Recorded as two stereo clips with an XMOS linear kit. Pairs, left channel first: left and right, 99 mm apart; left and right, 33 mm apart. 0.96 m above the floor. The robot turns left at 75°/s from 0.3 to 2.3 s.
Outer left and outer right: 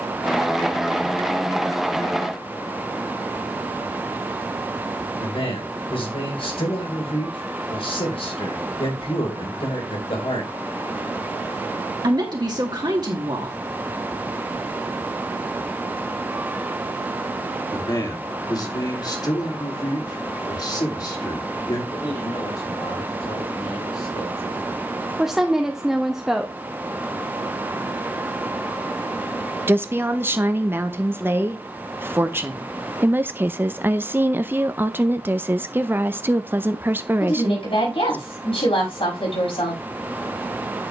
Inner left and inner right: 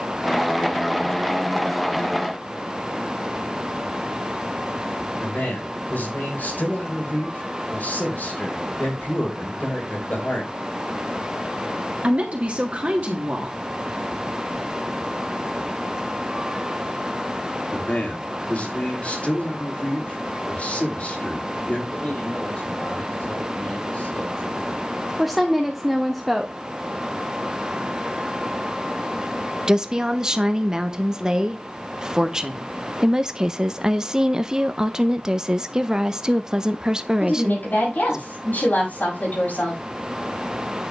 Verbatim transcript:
The man, his name still under review, has since been cured and penetrated the heart. I meant to be so kind to you all. The man, his name still under review, has since been cured. For some minutes, no one spoke. Just beyond the shining mountains lay fortune. In most cases, I have seen a few alternate doses give rise to a pleasant perspiration. You make a bad guess. And she laughed softly to herself.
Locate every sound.
5.2 s a man speaking: 65° left (ahead or behind), 4.5 m
12.0 s a woman speaking: 45° right (ahead or behind), 1.9 m
17.7 s a man speaking: 40° left (ahead or behind), 3 m
21.9 s a man speaking: 50° left (ahead or behind), 4 m
25.2 s a woman speaking: 5° right (ahead or behind), 0.9 m
29.7 s a woman speaking: 20° right (ahead or behind), 1.0 m
33.0 s a woman speaking: 20° right (ahead or behind), 0.6 m
37.2 s a woman speaking: 70° left (ahead or behind), 6.5 m